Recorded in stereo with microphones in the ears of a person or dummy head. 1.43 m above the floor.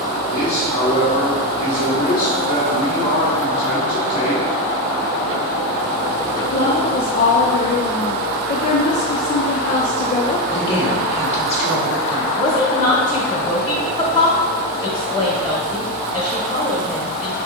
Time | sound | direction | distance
0.3 | a man speaking | 20° left (ahead or behind) | 1.4 m
6.5 | a woman speaking | 35° left (ahead or behind) | 0.5 m
10.5 | a woman speaking | 30° left (ahead or behind) | 1.6 m
12.4 | a woman speaking | 25° left (ahead or behind) | 0.9 m